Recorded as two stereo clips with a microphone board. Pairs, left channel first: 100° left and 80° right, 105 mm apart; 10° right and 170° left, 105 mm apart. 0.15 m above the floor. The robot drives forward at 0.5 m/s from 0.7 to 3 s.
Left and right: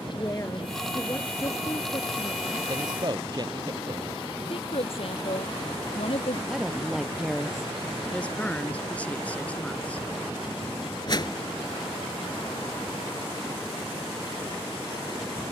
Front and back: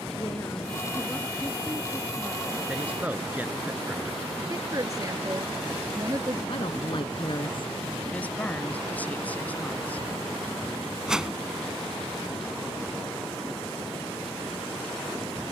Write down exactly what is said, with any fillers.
where, to what distance of time? That he spoke, yes, different. If, for example, one of the... I don't like Paris. Miss Burns received six months.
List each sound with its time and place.
0.1 s a woman speaking: 45° left; by 2.6 s 80° left
2.7 s a man speaking: 115° right; by 4.2 s 120° right
4.5 s a woman speaking: 115° left
6.5 s a woman speaking: 10° left
8.1 s a woman speaking: 40° left
11.1 s a whoosh: 85° left